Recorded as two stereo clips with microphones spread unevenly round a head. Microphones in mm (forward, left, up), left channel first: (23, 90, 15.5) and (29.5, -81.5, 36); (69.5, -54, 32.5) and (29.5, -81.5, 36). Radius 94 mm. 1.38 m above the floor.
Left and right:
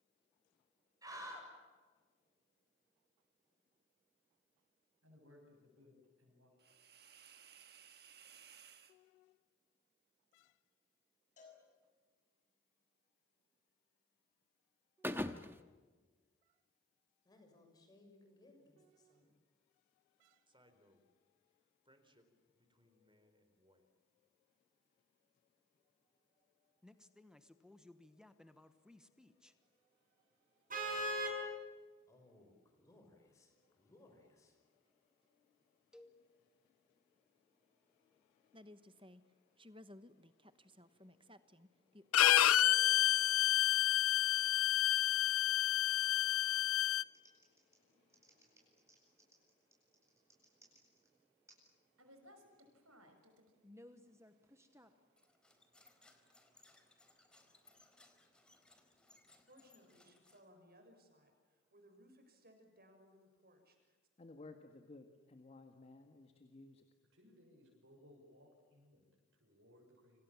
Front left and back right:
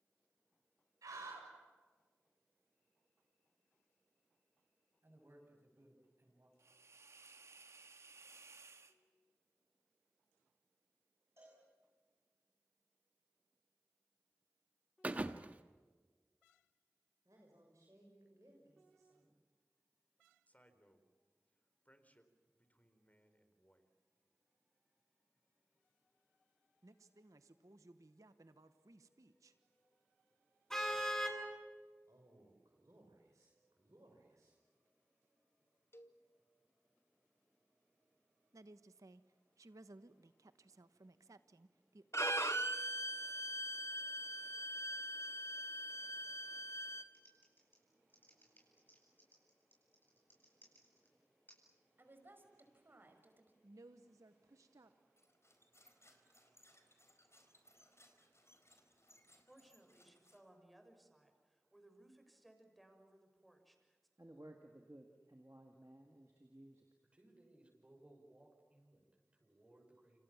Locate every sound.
1.0 s a scream: 160° right, 8 m
5.0 s a man speaking: 110° right, 8 m
6.6 s a hiss: 125° right, 1.8 m
11.4 s a cowbell: 145° left, 6.5 m
15.0 s a thud: 145° right, 0.9 m
17.2 s a woman speaking: 165° left, 6.5 m
20.5 s a man speaking: 25° right, 4 m
26.8 s a man speaking: 175° right, 1.2 m
30.7 s a car horn: 45° right, 8 m
32.1 s a man speaking: 165° left, 6 m
35.9 s a cowbell: straight ahead, 2.5 m
38.5 s a woman speaking: 150° right, 1.1 m
42.1 s a violin: 110° left, 0.6 m
47.1 s typing on a keyboard: 15° right, 8.5 m
52.0 s a woman speaking: 100° right, 6 m
53.6 s a woman speaking: 165° right, 1.2 m
55.2 s cutlery clinking: 5° left, 4.5 m
59.5 s a woman speaking: 55° right, 7 m
64.2 s a man speaking: 150° left, 1.8 m
67.0 s a man speaking: 80° right, 7 m